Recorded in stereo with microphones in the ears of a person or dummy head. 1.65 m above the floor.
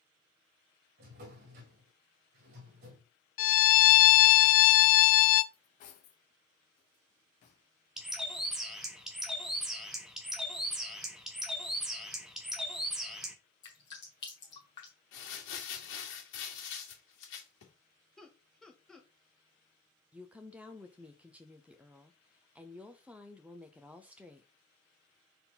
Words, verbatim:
You come down with me, continued the Earl, and you'll find we'll make it all straight.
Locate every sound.
1.0 s a drawer: 45° right (ahead or behind), 1.9 m
3.4 s a violin: 45° left (ahead or behind), 0.5 m
5.5 s cutlery clinking: 40° left (ahead or behind), 1.2 m
8.0 s a bird: 5° right (ahead or behind), 0.7 m
13.6 s dripping: 20° left (ahead or behind), 1.6 m
15.1 s crumpling: 70° left (ahead or behind), 2.5 m
18.2 s laughter: 5° left (ahead or behind), 1.3 m
20.1 s a woman speaking: 5° right (ahead or behind), 0.6 m